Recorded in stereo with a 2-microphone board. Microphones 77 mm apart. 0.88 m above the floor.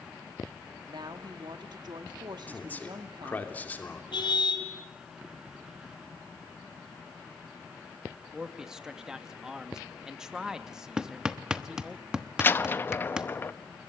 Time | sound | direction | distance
0.9 | a woman speaking | 65° right (ahead or behind) | 1.4 m
2.5 | a man speaking | 20° left (ahead or behind) | 3 m
4.1 | a car horn | 75° left (ahead or behind) | 2.5 m
8.3 | a man speaking | 10° right (ahead or behind) | 1.6 m
11.0 | hammering | 10° right (ahead or behind) | 1.1 m
12.4 | a door slam | 25° left (ahead or behind) | 0.7 m